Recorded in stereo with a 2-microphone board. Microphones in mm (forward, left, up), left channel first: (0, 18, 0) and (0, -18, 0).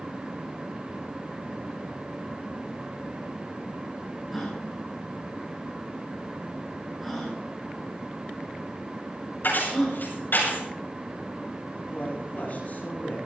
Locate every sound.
4.3 s a gasp: centre (ahead or behind), 8 m
9.4 s keys jangling: 70° left (ahead or behind), 5.5 m
11.8 s a man speaking: 50° left (ahead or behind), 7 m